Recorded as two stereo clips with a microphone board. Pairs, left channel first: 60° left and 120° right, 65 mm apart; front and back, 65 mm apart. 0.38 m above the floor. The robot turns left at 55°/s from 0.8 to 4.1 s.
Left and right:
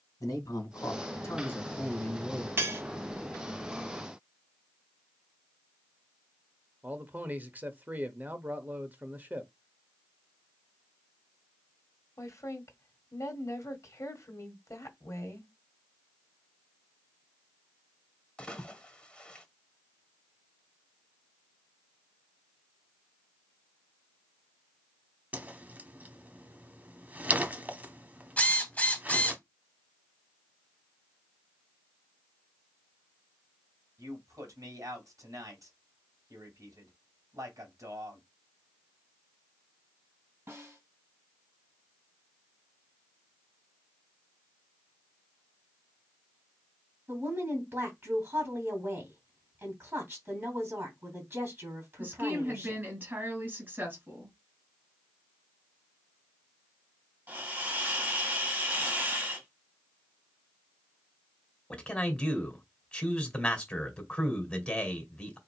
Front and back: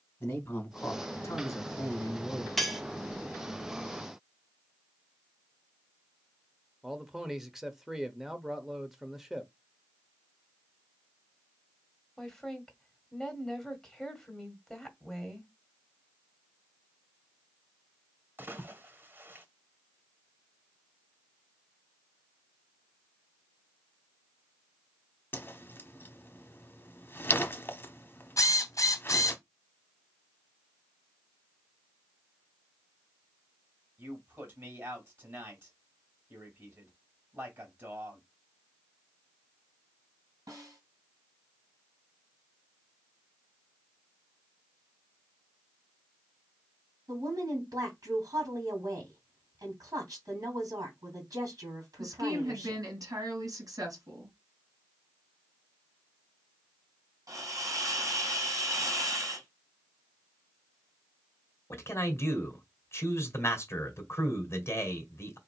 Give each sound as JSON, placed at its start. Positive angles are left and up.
{"t": 0.2, "sound": "a man speaking", "azimuth_deg": 45, "distance_m": 2.5}
{"t": 2.6, "sound": "cutlery clinking", "azimuth_deg": -85, "distance_m": 0.7}
{"t": 6.8, "sound": "a man speaking", "azimuth_deg": -100, "distance_m": 0.9}
{"t": 12.2, "sound": "a woman speaking", "azimuth_deg": 85, "distance_m": 1.7}
{"t": 18.4, "sound": "a splash", "azimuth_deg": 130, "distance_m": 1.4}
{"t": 25.3, "sound": "a whoosh", "azimuth_deg": -55, "distance_m": 0.7}
{"t": 28.4, "sound": "a drill", "azimuth_deg": 0, "distance_m": 1.7}
{"t": 34.0, "sound": "a man speaking", "azimuth_deg": -135, "distance_m": 2.5}
{"t": 40.5, "sound": "a snare drum", "azimuth_deg": -170, "distance_m": 3.0}
{"t": 47.1, "sound": "a woman speaking", "azimuth_deg": -170, "distance_m": 3.0}
{"t": 52.0, "sound": "a woman speaking", "azimuth_deg": -175, "distance_m": 2.5}
{"t": 57.3, "sound": "a hiss", "azimuth_deg": -175, "distance_m": 2.5}
{"t": 61.7, "sound": "a man speaking", "azimuth_deg": -5, "distance_m": 2.0}